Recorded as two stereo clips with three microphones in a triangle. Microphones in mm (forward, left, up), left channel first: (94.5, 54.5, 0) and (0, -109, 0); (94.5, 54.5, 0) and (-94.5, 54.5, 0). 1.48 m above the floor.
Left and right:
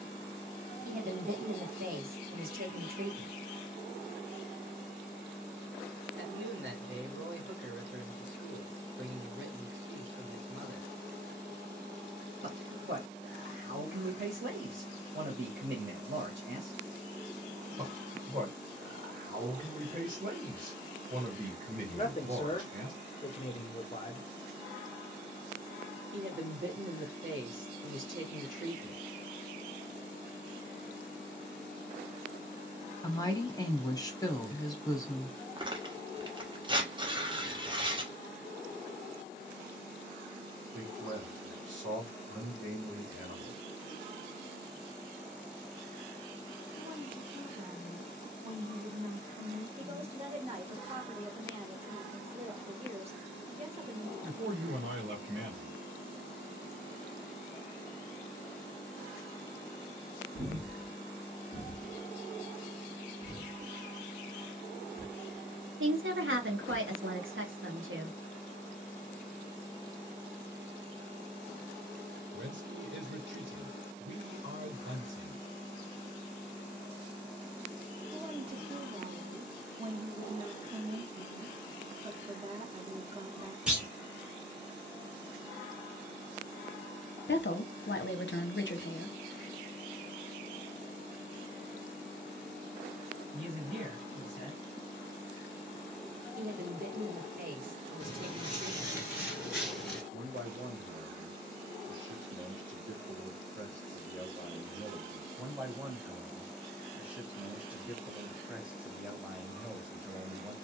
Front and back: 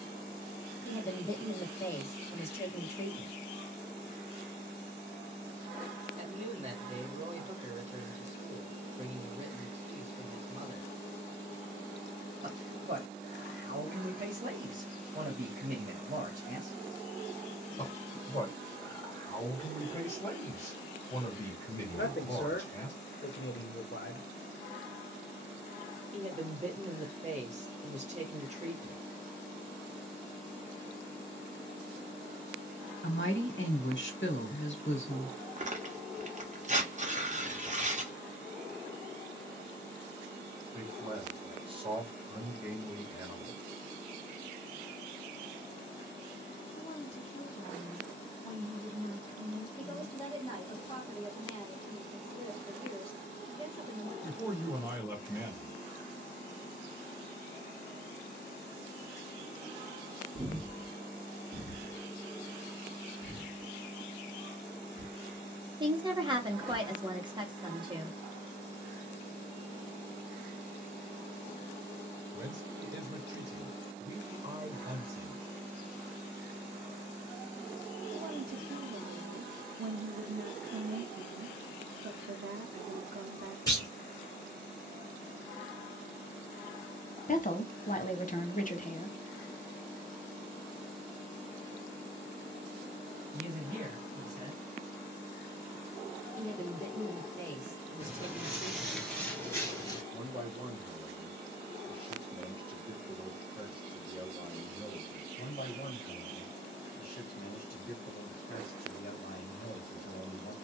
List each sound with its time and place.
0.8 s a woman speaking: 75° right, 1.1 m
6.2 s a man speaking: 125° right, 1.2 m
12.4 s a man speaking: 140° right, 1.0 m
17.8 s a man speaking: 70° right, 1.5 m
21.9 s a man speaking: 5° left, 0.7 m
26.1 s a woman speaking: 130° right, 1.1 m
33.0 s a woman speaking: 15° right, 0.9 m
35.6 s tearing paper: 170° right, 0.6 m
40.7 s a man speaking: 120° right, 1.1 m
46.8 s a woman speaking: 55° right, 1.5 m
49.8 s a woman speaking: 60° right, 1.1 m
54.2 s a man speaking: 105° right, 1.3 m
60.4 s breathing: 150° right, 1.3 m
65.8 s a woman speaking: 115° right, 0.8 m
72.3 s a man speaking: 115° right, 1.4 m
78.1 s a woman speaking: 175° right, 0.5 m
83.7 s a clunk: 40° right, 1.3 m
87.3 s a woman speaking: 45° left, 0.7 m
93.3 s a man speaking: 125° right, 1.7 m
96.4 s a woman speaking: 75° right, 1.3 m
98.0 s footsteps: 120° right, 1.6 m; by 100.0 s 15° right, 1.5 m
100.1 s a man speaking: 120° right, 1.0 m
105.4 s a man speaking: 35° right, 1.1 m